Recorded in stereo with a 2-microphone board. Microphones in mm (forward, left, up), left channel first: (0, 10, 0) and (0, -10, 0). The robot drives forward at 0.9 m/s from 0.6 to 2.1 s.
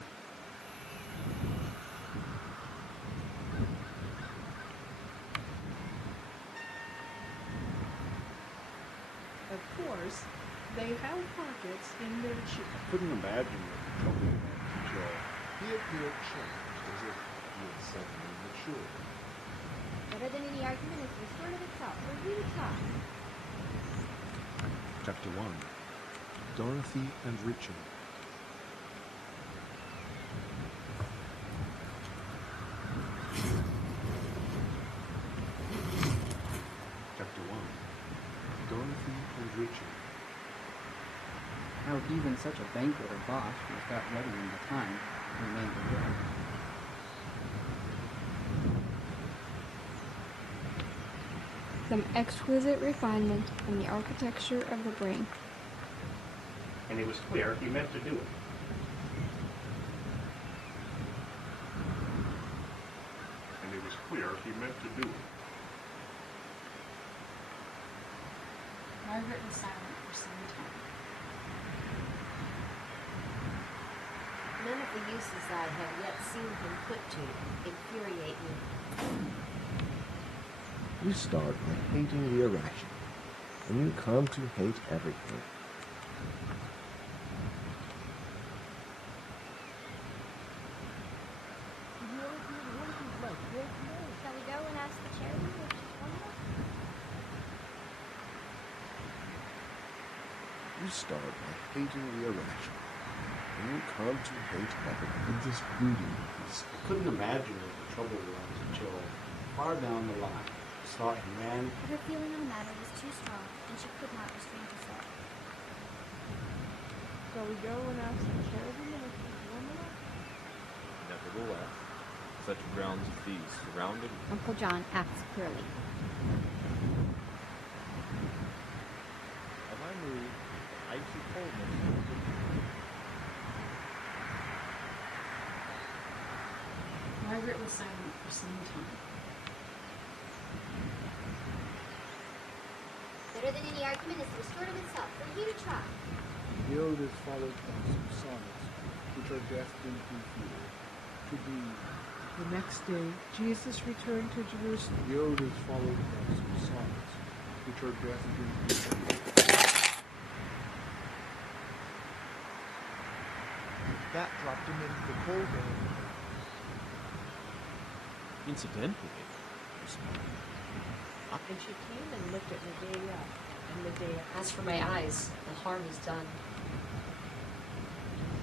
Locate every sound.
6.5 s a trumpet: 5° right (ahead or behind), 3 m
9.5 s a woman speaking: 25° left (ahead or behind), 3 m
12.7 s a man speaking: 80° left, 2 m
15.6 s a man speaking: 50° left (ahead or behind), 3.5 m
20.1 s a woman speaking: 35° left (ahead or behind), 0.9 m
25.0 s a man speaking: 10° right (ahead or behind), 0.6 m
30.9 s a zipper: 10° left (ahead or behind), 2.5 m
37.2 s a man speaking: 85° left, 3 m
41.9 s a man speaking: 35° left (ahead or behind), 2 m
51.9 s a woman speaking: 10° right (ahead or behind), 0.9 m
56.9 s a man speaking: 75° left (ahead or behind), 6 m
63.6 s a man speaking: 70° left (ahead or behind), 7.5 m
69.0 s a woman speaking: 80° left, 7.5 m
74.6 s a woman speaking: 10° right (ahead or behind), 3 m
78.9 s a gunshot: 5° left (ahead or behind), 1.3 m
81.0 s a man speaking: 35° left (ahead or behind), 0.5 m
92.0 s a man speaking: 80° left, 1.0 m
94.2 s a woman speaking: 85° left, 1.9 m
100.8 s a man speaking: 5° right (ahead or behind), 1.1 m
105.3 s a man speaking: 25° right (ahead or behind), 1.6 m
106.7 s a man speaking: 35° left (ahead or behind), 5 m
111.8 s a woman speaking: 20° left (ahead or behind), 2 m
117.3 s a woman speaking: 15° left (ahead or behind), 1.0 m
121.0 s a man speaking: 80° left, 1.7 m
124.3 s a woman speaking: 60° right (ahead or behind), 0.6 m
129.7 s a man speaking: 10° right (ahead or behind), 0.7 m
137.2 s a woman speaking: 80° left, 6.5 m
143.3 s a woman speaking: 10° left (ahead or behind), 4 m
146.7 s a man speaking: 25° left (ahead or behind), 1.4 m
152.4 s a woman speaking: 65° left (ahead or behind), 1.4 m
155.0 s a man speaking: 45° right (ahead or behind), 1.2 m
158.7 s a pop: 20° left (ahead or behind), 0.8 m
164.1 s a man speaking: 55° left (ahead or behind), 0.6 m
168.5 s a man speaking: centre (ahead or behind), 0.7 m
171.5 s a woman speaking: 60° left (ahead or behind), 3.5 m
174.3 s a woman speaking: 35° left (ahead or behind), 5 m